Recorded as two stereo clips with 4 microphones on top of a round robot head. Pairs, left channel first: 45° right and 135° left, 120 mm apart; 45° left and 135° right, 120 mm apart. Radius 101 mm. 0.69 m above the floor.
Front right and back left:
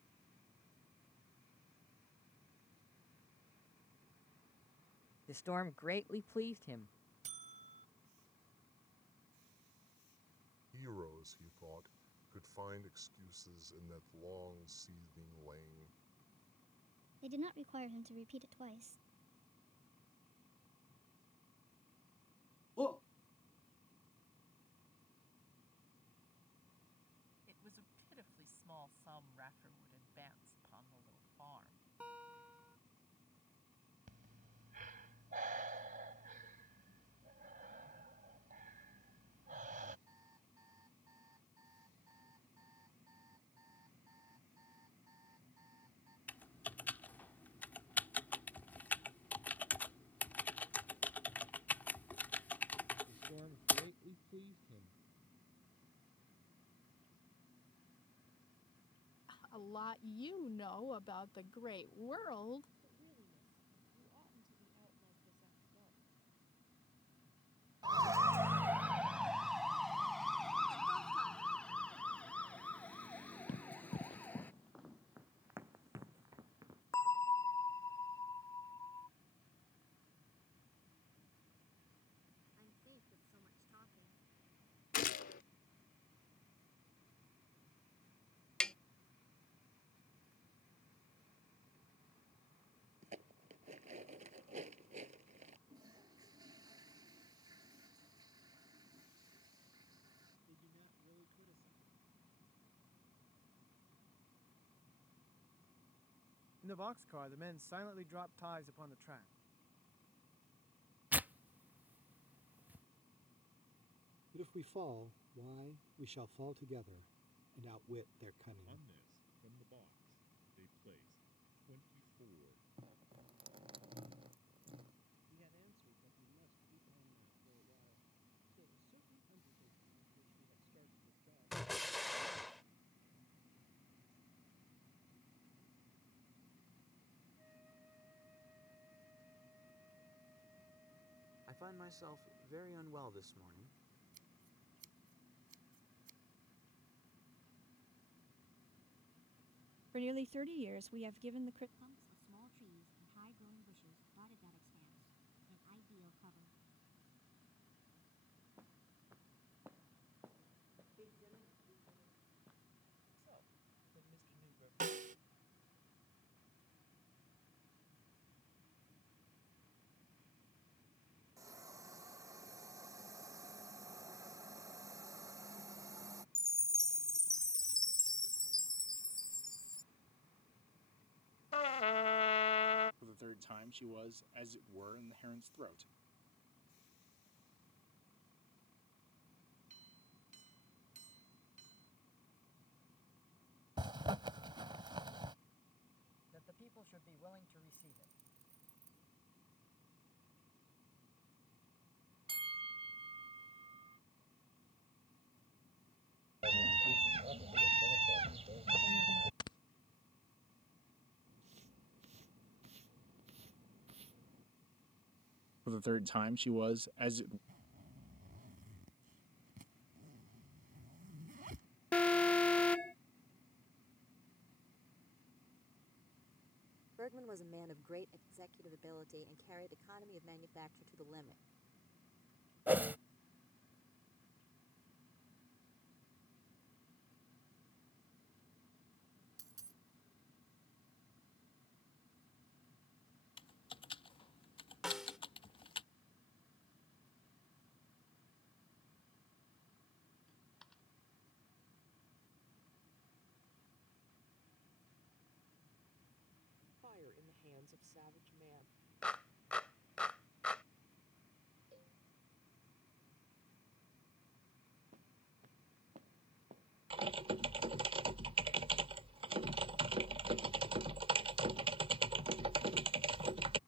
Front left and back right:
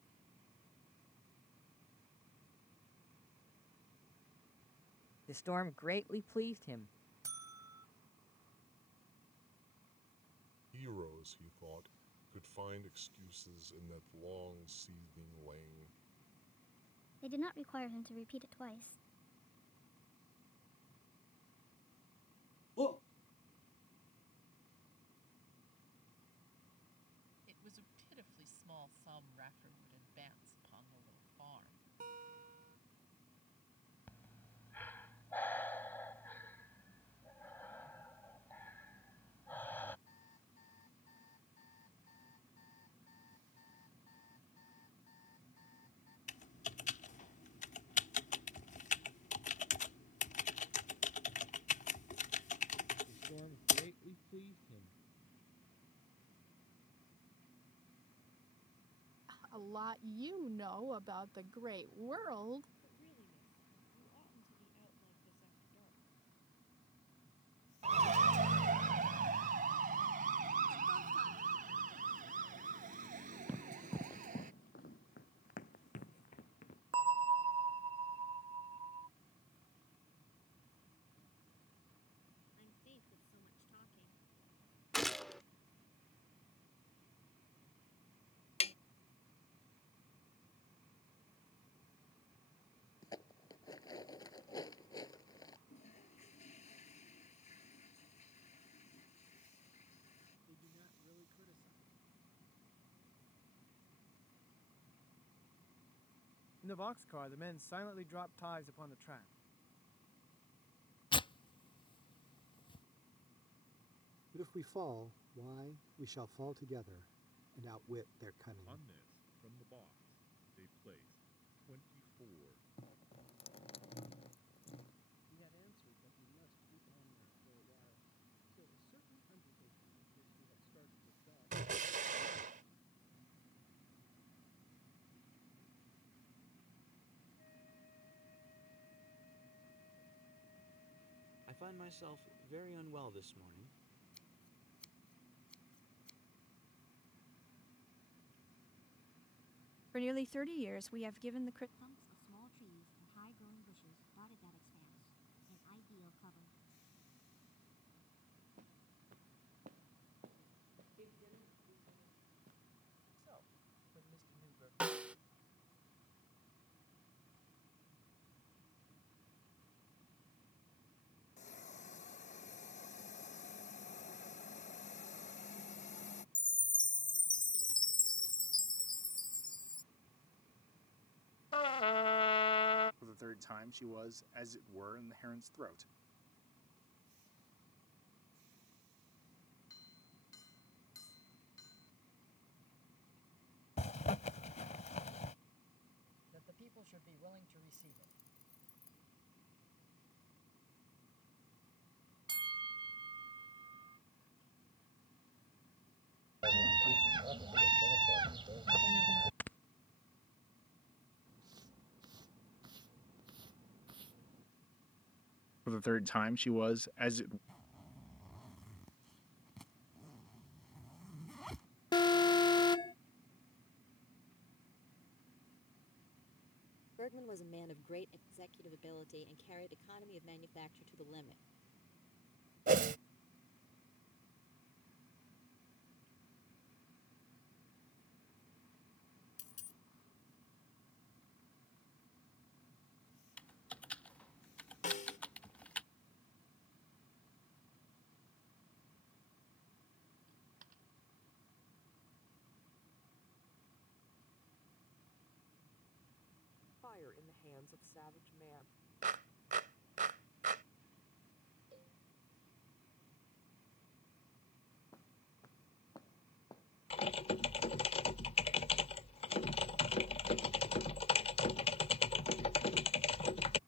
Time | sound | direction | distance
5.3 | a man speaking | straight ahead | ?
7.2 | a buzzer | 160° left | ?
10.7 | a man speaking | 165° right | ?
17.2 | a woman speaking | 120° left | ?
22.8 | a shout | 30° left | ?
27.5 | a woman speaking | 155° right | ?
32.0 | a guitar | 145° right | ?
34.1 | breathing | 120° left | ?
40.1 | an alarm clock | 70° left | ?
46.3 | typing on a keyboard | 30° left | ?
53.1 | a man speaking | 85° left | ?
59.3 | a woman speaking | 85° right | ?
62.8 | a woman speaking | 80° left | ?
67.8 | a siren | 170° right | ?
73.5 | running footsteps | 60° right | ?
76.9 | a bell | 105° right | ?
82.6 | a woman speaking | 70° left | ?
84.9 | a gunshot | 45° right | ?
88.6 | tapping | 35° left | ?
93.0 | dishes clattering | 105° left | ?
95.7 | a toilet flushing | 75° left | ?
100.5 | a man speaking | 175° left | ?
106.6 | a man speaking | 90° left | ?
111.1 | tearing paper | 65° left | ?
114.3 | a man speaking | 165° left | ?
118.7 | a man speaking | 145° left | ?
122.8 | dripping | 85° left | ?
125.3 | a woman speaking | 100° left | ?
131.5 | an explosion | 135° right | ?
137.4 | a flute | 55° left | ?
141.5 | a man speaking | 165° right | ?
144.1 | scissors | 125° left | ?
149.9 | a woman speaking | 130° left | ?
151.8 | a woman speaking | 90° left | ?
158.6 | footsteps | 155° right | ?
163.2 | a woman speaking | 165° left | ?
164.8 | a snare drum | 145° left | ?
171.4 | a hiss | 70° left | ?
176.3 | a chime | 35° left | ?
181.5 | a trumpet | 5° right | ?
183.0 | a man speaking | 165° left | ?
189.7 | a clink | 110° left | ?
193.8 | a zipper | 80° left | ?
196.3 | a man speaking | 120° right | ?
197.7 | keys jangling | 105° left | ?
202.3 | a bell | 175° left | ?
206.4 | a scream | 175° left | ?
209.4 | snoring | 25° right | ?
211.3 | footsteps | 165° left | ?
215.7 | a man speaking | 120° left | ?
217.5 | a zipper | 130° left | ?
221.9 | an alarm | 30° left | ?
227.0 | a woman speaking | 70° left | ?
232.7 | a whoosh | 150° right | ?
239.4 | a dropped coin | 70° left | ?
243.4 | typing on a keyboard | 30° right | ?
244.8 | a snare drum | 50° left | ?
250.3 | a dropped coin | 130° right | ?
256.8 | a woman speaking | 120° left | ?
259.0 | a clap | 125° right | ?
261.7 | a cowbell | straight behind | ?
264.9 | footsteps | 115° left | ?
266.9 | typing on a keyboard | 85° left | ?